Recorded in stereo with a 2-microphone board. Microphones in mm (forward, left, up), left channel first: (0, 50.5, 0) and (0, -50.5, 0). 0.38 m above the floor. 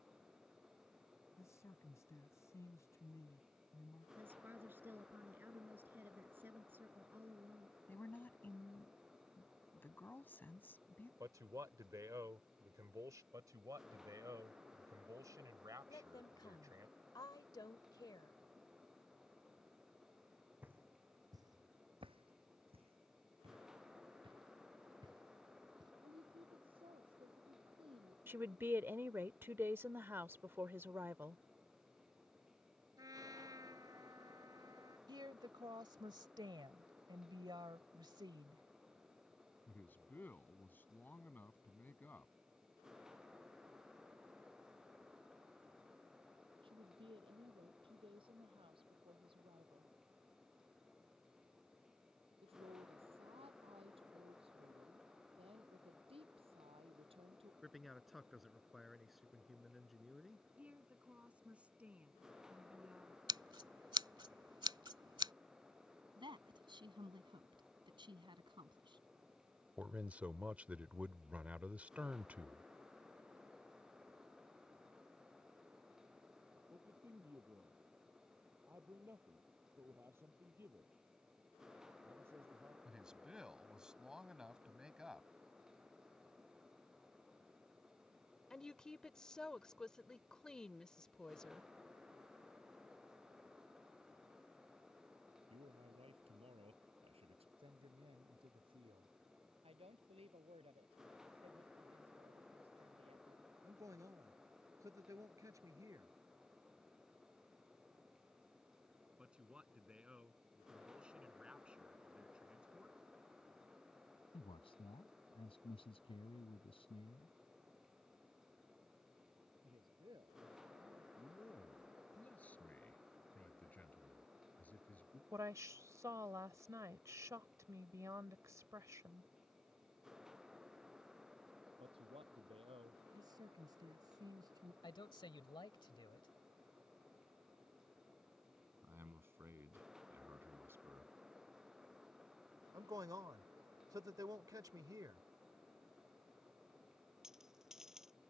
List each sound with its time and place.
1.3 s a man speaking: 30° left (ahead or behind)
4.2 s a woman speaking: 20° right (ahead or behind)
7.9 s a woman speaking: 20° left (ahead or behind)
11.2 s a man speaking: 35° right (ahead or behind)
13.3 s a man speaking: 35° right (ahead or behind)
15.9 s a woman speaking: 45° left (ahead or behind)
20.6 s footsteps: 15° right (ahead or behind); by 25.9 s 45° right (ahead or behind)
26.0 s a woman speaking: 60° right (ahead or behind)
28.3 s a woman speaking: 25° right (ahead or behind)
33.0 s a trumpet: 35° right (ahead or behind)
35.1 s a woman speaking: 50° right (ahead or behind)
39.7 s a man speaking: 20° left (ahead or behind)
46.6 s a woman speaking: 60° right (ahead or behind)
52.4 s a woman speaking: 70° right (ahead or behind)
57.6 s a man speaking: centre (ahead or behind)
60.6 s a woman speaking: 10° right (ahead or behind)
63.3 s scissors: 45° right (ahead or behind)
66.2 s a woman speaking: 55° right (ahead or behind)
69.8 s a man speaking: 15° right (ahead or behind)
76.7 s a man speaking: 25° right (ahead or behind)
82.8 s a man speaking: 5° right (ahead or behind)
88.5 s a woman speaking: 5° left (ahead or behind)
95.5 s a man speaking: 80° right
97.6 s a man speaking: 60° right (ahead or behind)
99.6 s a woman speaking: 80° right
103.6 s a man speaking: 30° right (ahead or behind)
109.2 s a man speaking: 10° right (ahead or behind)
114.3 s a man speaking: 70° left (ahead or behind)
119.6 s a man speaking: 45° right (ahead or behind)
121.2 s a man speaking: 15° left (ahead or behind)
125.3 s a woman speaking: 30° right (ahead or behind)
131.8 s a man speaking: 70° right (ahead or behind)
133.1 s a man speaking: 40° right (ahead or behind)
134.8 s a man speaking: 50° left (ahead or behind)
138.8 s a man speaking: 25° right (ahead or behind)
142.7 s a man speaking: 40° right (ahead or behind)
147.2 s a dropped coin: 5° right (ahead or behind)